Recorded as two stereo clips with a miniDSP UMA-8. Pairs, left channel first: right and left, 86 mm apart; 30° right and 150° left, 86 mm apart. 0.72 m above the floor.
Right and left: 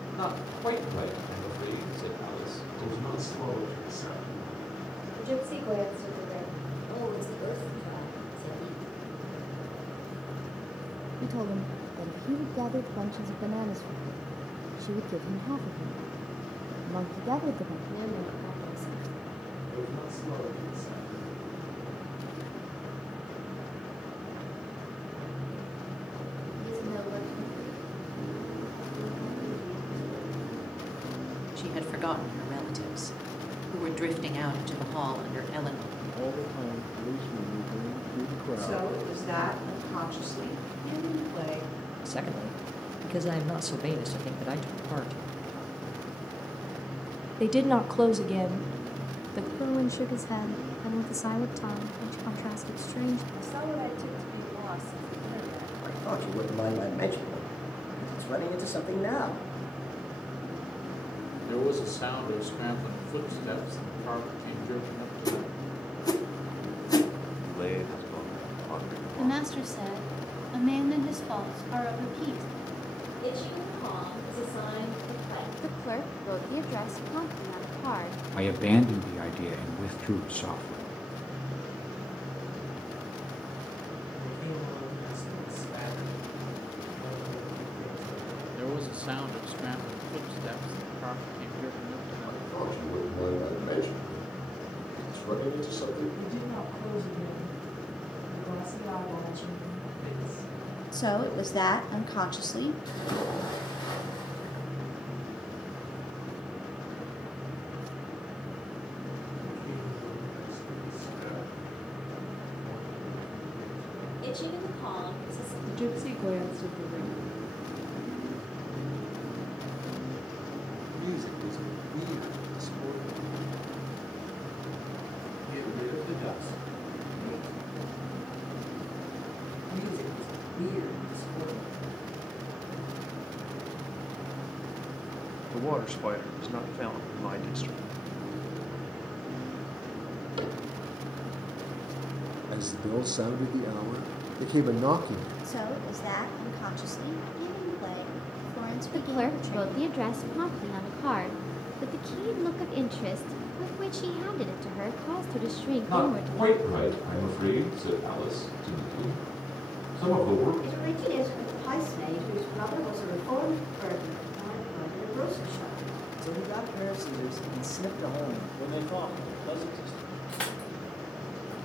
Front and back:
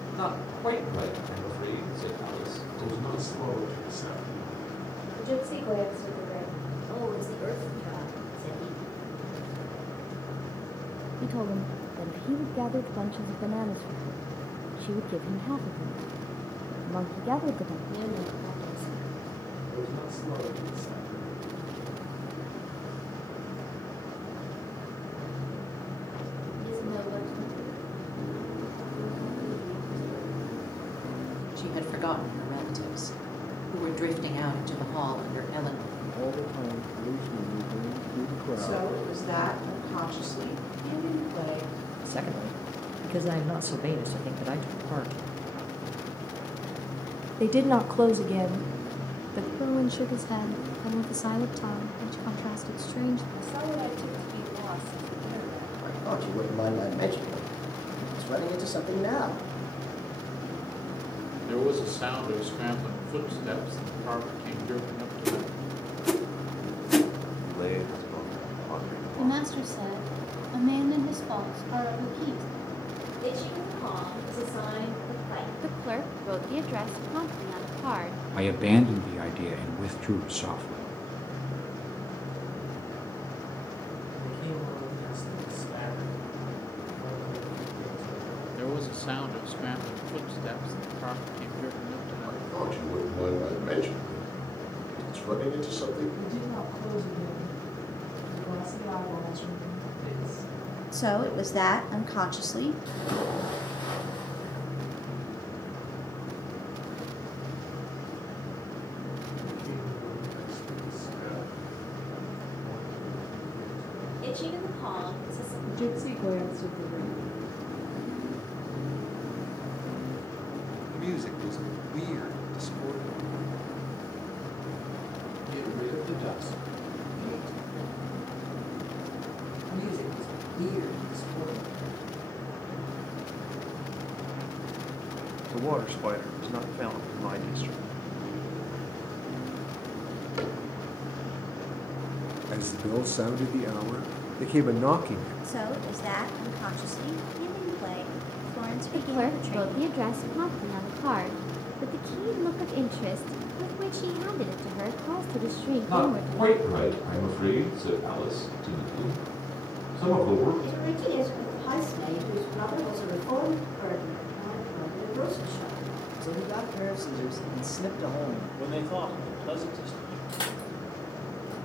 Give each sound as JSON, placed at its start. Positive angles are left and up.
{"t": 0.1, "sound": "a man speaking", "azimuth_deg": -60, "distance_m": 2.5}
{"t": 2.8, "sound": "a man speaking", "azimuth_deg": -45, "distance_m": 7.5}
{"t": 5.2, "sound": "a woman speaking", "azimuth_deg": 15, "distance_m": 3.0}
{"t": 6.9, "sound": "a woman speaking", "azimuth_deg": -105, "distance_m": 2.0}
{"t": 11.2, "sound": "a woman speaking", "azimuth_deg": 85, "distance_m": 0.6}
{"t": 17.9, "sound": "a woman speaking", "azimuth_deg": -40, "distance_m": 3.0}
{"t": 19.7, "sound": "a man speaking", "azimuth_deg": -35, "distance_m": 6.0}
{"t": 26.6, "sound": "a woman speaking", "azimuth_deg": -40, "distance_m": 7.0}
{"t": 31.6, "sound": "a woman speaking", "azimuth_deg": 0, "distance_m": 1.6}
{"t": 36.0, "sound": "a man speaking", "azimuth_deg": -25, "distance_m": 0.6}
{"t": 38.6, "sound": "a woman speaking", "azimuth_deg": -25, "distance_m": 7.0}
{"t": 42.0, "sound": "a man speaking", "azimuth_deg": 170, "distance_m": 1.0}
{"t": 47.4, "sound": "a woman speaking", "azimuth_deg": 175, "distance_m": 0.9}
{"t": 49.6, "sound": "a woman speaking", "azimuth_deg": -50, "distance_m": 0.8}
{"t": 53.4, "sound": "a woman speaking", "azimuth_deg": 135, "distance_m": 1.6}
{"t": 55.8, "sound": "a man speaking", "azimuth_deg": -40, "distance_m": 1.6}
{"t": 61.5, "sound": "a man speaking", "azimuth_deg": -135, "distance_m": 2.5}
{"t": 65.2, "sound": "a whoosh", "azimuth_deg": -120, "distance_m": 1.3}
{"t": 67.5, "sound": "a man speaking", "azimuth_deg": -40, "distance_m": 1.2}
{"t": 69.2, "sound": "a woman speaking", "azimuth_deg": 175, "distance_m": 1.6}
{"t": 73.2, "sound": "a woman speaking", "azimuth_deg": -70, "distance_m": 2.5}
{"t": 75.6, "sound": "a woman speaking", "azimuth_deg": -140, "distance_m": 0.9}
{"t": 78.3, "sound": "a man speaking", "azimuth_deg": -140, "distance_m": 0.7}
{"t": 84.2, "sound": "a man speaking", "azimuth_deg": -35, "distance_m": 5.0}
{"t": 88.6, "sound": "a man speaking", "azimuth_deg": 30, "distance_m": 0.9}
{"t": 92.2, "sound": "a man speaking", "azimuth_deg": -125, "distance_m": 3.0}
{"t": 96.2, "sound": "a woman speaking", "azimuth_deg": -25, "distance_m": 5.5}
{"t": 100.9, "sound": "a woman speaking", "azimuth_deg": -65, "distance_m": 1.3}
{"t": 102.8, "sound": "a splash", "azimuth_deg": -50, "distance_m": 5.5}
{"t": 109.4, "sound": "a man speaking", "azimuth_deg": -35, "distance_m": 6.0}
{"t": 114.2, "sound": "a woman speaking", "azimuth_deg": -100, "distance_m": 2.0}
{"t": 115.7, "sound": "a woman speaking", "azimuth_deg": 10, "distance_m": 1.2}
{"t": 120.9, "sound": "a woman speaking", "azimuth_deg": 55, "distance_m": 1.6}
{"t": 125.5, "sound": "a man speaking", "azimuth_deg": -25, "distance_m": 5.5}
{"t": 129.7, "sound": "a woman speaking", "azimuth_deg": -25, "distance_m": 4.5}
{"t": 135.5, "sound": "a man speaking", "azimuth_deg": -160, "distance_m": 1.0}
{"t": 140.4, "sound": "a cupboard door", "azimuth_deg": 95, "distance_m": 2.0}
{"t": 142.5, "sound": "a man speaking", "azimuth_deg": 90, "distance_m": 0.8}
{"t": 145.4, "sound": "a woman speaking", "azimuth_deg": -80, "distance_m": 1.4}
{"t": 148.9, "sound": "a woman speaking", "azimuth_deg": -170, "distance_m": 0.7}
{"t": 155.9, "sound": "a man speaking", "azimuth_deg": -50, "distance_m": 5.5}
{"t": 160.6, "sound": "a woman speaking", "azimuth_deg": -10, "distance_m": 5.5}
{"t": 166.2, "sound": "a man speaking", "azimuth_deg": -55, "distance_m": 1.2}
{"t": 168.6, "sound": "a man speaking", "azimuth_deg": -115, "distance_m": 3.0}
{"t": 170.3, "sound": "crushing", "azimuth_deg": -10, "distance_m": 4.5}